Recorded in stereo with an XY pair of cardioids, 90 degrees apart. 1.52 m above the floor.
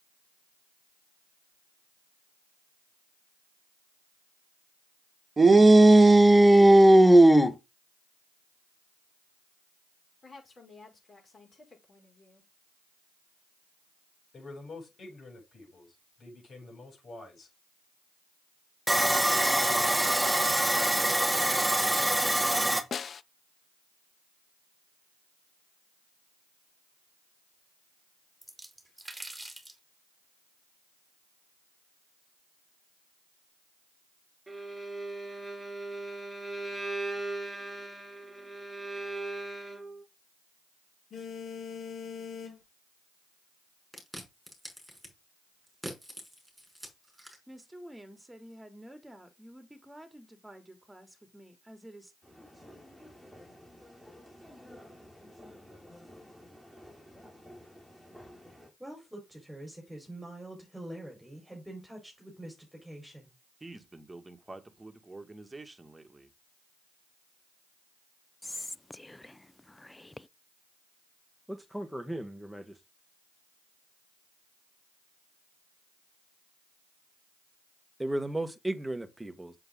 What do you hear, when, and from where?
5.4 s a shout: 30° right, 1.9 m; by 7.6 s 15° left, 1.5 m
10.2 s a woman speaking: 40° left, 6 m
14.3 s a man speaking: 50° left, 8.5 m
18.9 s sawing: 5° right, 2 m
22.9 s a snare drum: 50° left, 0.5 m
28.4 s a splash: 10° right, 3 m
34.5 s a violin: 15° right, 3.5 m
41.1 s a phone buzzing: 50° left, 8 m
43.9 s chewing: 5° right, 6 m
47.5 s a woman speaking: 5° right, 3 m
52.2 s footsteps: 5° left, 5 m
58.8 s a woman speaking: straight ahead, 5 m
63.6 s a man speaking: 15° right, 2 m
68.4 s whispering: 15° left, 0.6 m
71.5 s a man speaking: 5° left, 1.7 m
78.0 s a man speaking: 10° right, 1.6 m